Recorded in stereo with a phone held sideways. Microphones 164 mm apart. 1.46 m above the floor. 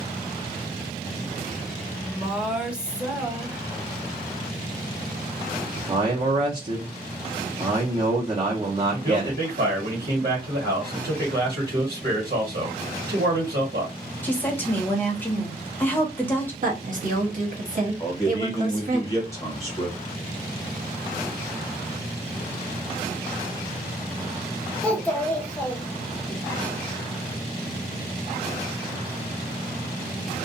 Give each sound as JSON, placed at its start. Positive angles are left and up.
{"t": 2.0, "sound": "a woman speaking", "side_deg": -5, "distance_m": 0.8}
{"t": 5.8, "sound": "a man speaking", "side_deg": -30, "distance_m": 0.6}
{"t": 8.9, "sound": "a man speaking", "side_deg": -75, "distance_m": 1.3}
{"t": 14.2, "sound": "a woman speaking", "side_deg": 10, "distance_m": 1.0}
{"t": 16.6, "sound": "a woman speaking", "side_deg": -50, "distance_m": 0.9}
{"t": 18.0, "sound": "a man speaking", "side_deg": 20, "distance_m": 0.9}
{"t": 24.8, "sound": "a child speaking", "side_deg": 10, "distance_m": 0.7}